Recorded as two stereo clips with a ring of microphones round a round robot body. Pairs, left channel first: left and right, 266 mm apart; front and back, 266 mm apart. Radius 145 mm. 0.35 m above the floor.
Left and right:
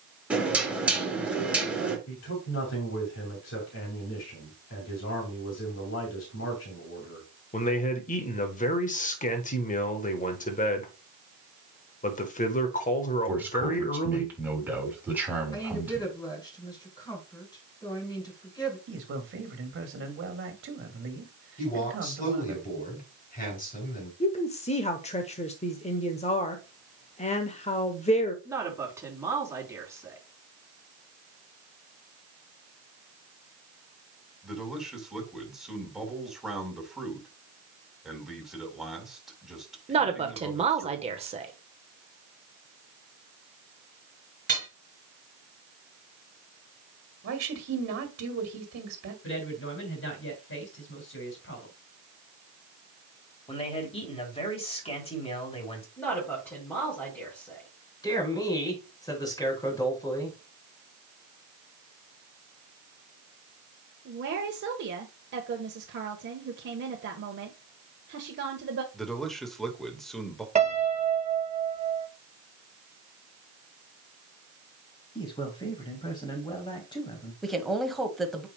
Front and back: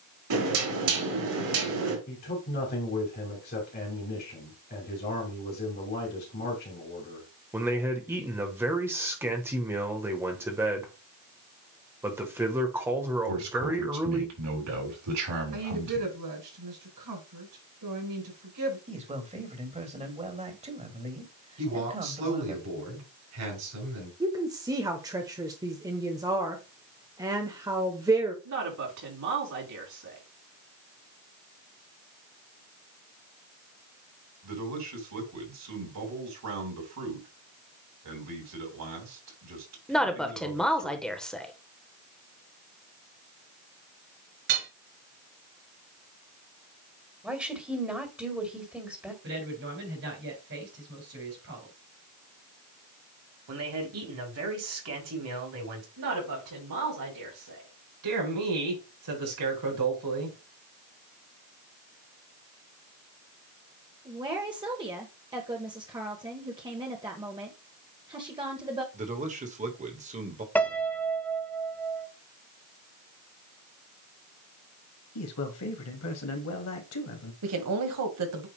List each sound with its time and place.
0.3 s knocking: 175° right, 4.5 m
2.1 s a man speaking: 50° left, 2.5 m
7.5 s a man speaking: 110° left, 1.1 m
13.2 s a man speaking: 175° right, 3.5 m
15.5 s a woman speaking: 165° left, 5 m
18.9 s a man speaking: 120° right, 2 m
21.6 s a man speaking: 145° left, 4.5 m
24.2 s a woman speaking: 120° left, 0.9 m
28.4 s a woman speaking: 170° right, 3.5 m
34.4 s a man speaking: straight behind, 3 m
39.9 s a woman speaking: 85° right, 1.0 m
44.5 s hammering: 150° right, 3 m
47.2 s a woman speaking: 100° right, 1.9 m
49.2 s a man speaking: 130° left, 4 m
53.5 s a man speaking: 155° left, 2.5 m
56.0 s a woman speaking: 170° left, 4.5 m
58.0 s a man speaking: 165° left, 4.5 m
64.0 s a woman speaking: 115° right, 1.2 m
68.9 s a man speaking: straight behind, 1.3 m
70.5 s a piano: 75° right, 1.3 m
75.2 s a man speaking: 15° left, 1.7 m
77.4 s a woman speaking: straight behind, 1.7 m